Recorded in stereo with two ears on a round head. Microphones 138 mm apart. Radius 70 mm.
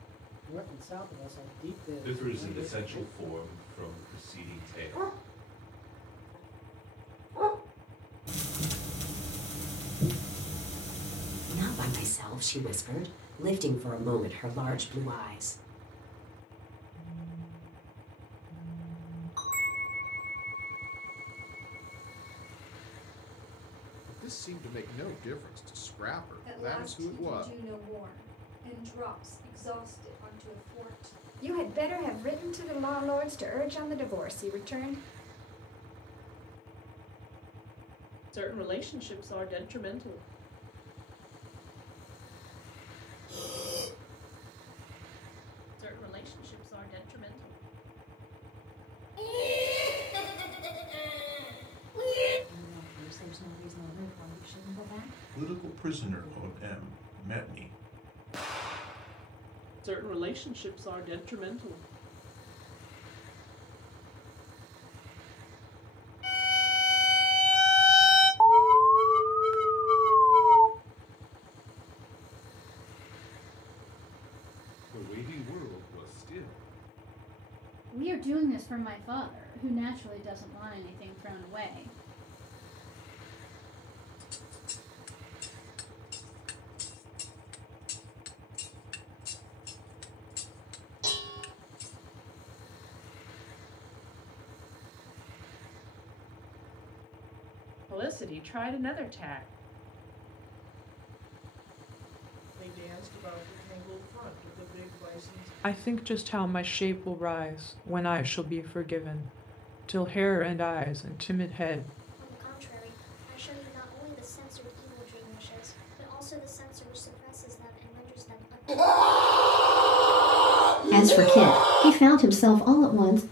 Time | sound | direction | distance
0.5 | a man speaking | 20° right (ahead or behind) | 3.5 m
2.0 | a man speaking | 15° right (ahead or behind) | 2.5 m
5.0 | a dog barking | 15° right (ahead or behind) | 1.5 m
8.3 | a thud | 25° right (ahead or behind) | 3.5 m
11.5 | a woman speaking | 25° right (ahead or behind) | 1.7 m
17.0 | a phone buzzing | 45° left (ahead or behind) | 1.1 m
19.4 | a bell | 20° right (ahead or behind) | 1.9 m
24.1 | a man speaking | 70° left (ahead or behind) | 0.6 m
26.4 | a woman speaking | 30° right (ahead or behind) | 2.5 m
31.4 | a woman speaking | 5° right (ahead or behind) | 1.8 m
38.3 | a woman speaking | 60° left (ahead or behind) | 1.3 m
43.3 | breathing | 5° right (ahead or behind) | 3.5 m
45.8 | a woman speaking | 75° left (ahead or behind) | 1.4 m
49.2 | laughter | 30° left (ahead or behind) | 1.5 m
52.5 | a woman speaking | 5° right (ahead or behind) | 2.5 m
55.4 | a man speaking | 50° right (ahead or behind) | 1.2 m
58.3 | an explosion | centre (ahead or behind) | 0.6 m
59.8 | a woman speaking | 40° right (ahead or behind) | 0.9 m
66.2 | a violin | 55° left (ahead or behind) | 1.5 m
68.4 | an alarm | 5° left (ahead or behind) | 0.5 m
74.9 | a man speaking | 45° left (ahead or behind) | 0.8 m
77.9 | a woman speaking | 45° right (ahead or behind) | 0.8 m
84.2 | scissors | 70° left (ahead or behind) | 0.6 m
91.0 | dishes clattering | 25° right (ahead or behind) | 1.9 m
97.9 | a woman speaking | 10° right (ahead or behind) | 1.1 m
102.6 | a woman speaking | 25° right (ahead or behind) | 2.5 m
105.6 | a woman speaking | 10° left (ahead or behind) | 0.5 m
112.2 | a woman speaking | 40° left (ahead or behind) | 1.6 m
118.7 | a scream | 5° left (ahead or behind) | 1.9 m
120.9 | a woman speaking | 45° left (ahead or behind) | 0.7 m